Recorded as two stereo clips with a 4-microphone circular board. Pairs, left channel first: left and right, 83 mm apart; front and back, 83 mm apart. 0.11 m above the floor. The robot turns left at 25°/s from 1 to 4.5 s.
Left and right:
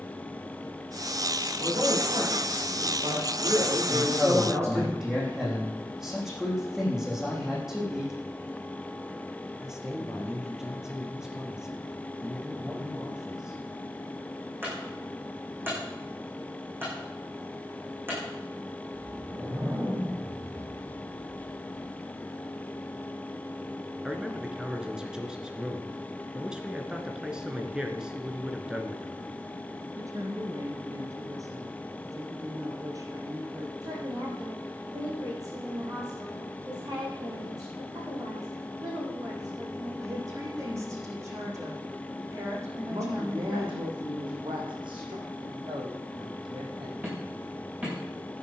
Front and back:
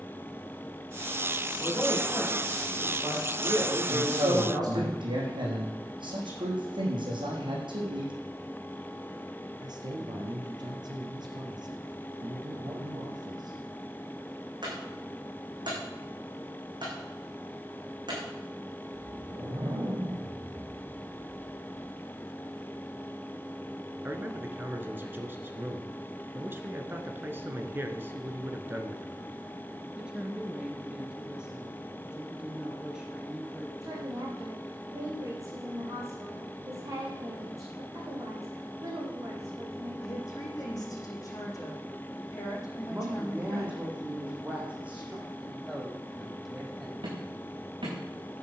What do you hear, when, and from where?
1.6 s a man speaking: 70° right, 7 m; by 4.9 s 145° right, 7 m
3.9 s a man speaking: 160° right, 5.5 m; by 8.1 s 175° right, 5.5 m
9.6 s a man speaking: 175° right, 3 m
14.6 s a clunk: 155° right, 7.5 m
18.9 s a whoosh: 160° right, 8.5 m
24.0 s a man speaking: 160° right, 1.6 m
30.0 s a woman speaking: 105° right, 1.5 m
33.8 s a woman speaking: 130° right, 7.5 m
40.0 s a woman speaking: 45° right, 5.5 m
42.9 s a woman speaking: 105° right, 5.5 m
45.4 s a man speaking: 90° right, 3.5 m
47.0 s hammering: 160° right, 8 m